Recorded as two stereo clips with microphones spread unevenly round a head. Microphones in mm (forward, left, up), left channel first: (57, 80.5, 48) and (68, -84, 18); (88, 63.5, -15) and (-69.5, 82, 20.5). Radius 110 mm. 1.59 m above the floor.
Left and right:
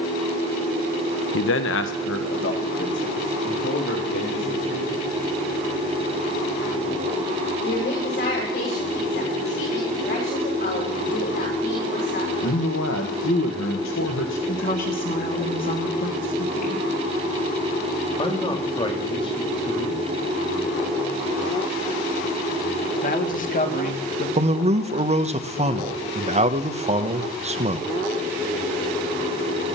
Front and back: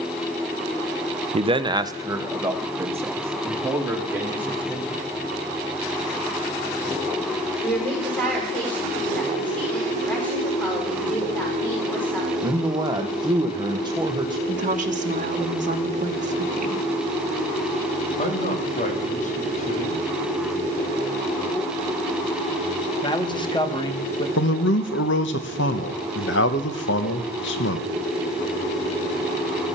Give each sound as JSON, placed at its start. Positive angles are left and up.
{"t": 1.3, "sound": "a man speaking", "azimuth_deg": 120, "distance_m": 0.9}
{"t": 7.6, "sound": "a woman speaking", "azimuth_deg": 75, "distance_m": 6.5}
{"t": 12.4, "sound": "a man speaking", "azimuth_deg": 110, "distance_m": 1.3}
{"t": 14.5, "sound": "a woman speaking", "azimuth_deg": 145, "distance_m": 1.2}
{"t": 18.2, "sound": "a man speaking", "azimuth_deg": 35, "distance_m": 3.5}
{"t": 23.0, "sound": "a man speaking", "azimuth_deg": 55, "distance_m": 2.0}
{"t": 24.4, "sound": "a man speaking", "azimuth_deg": -35, "distance_m": 1.2}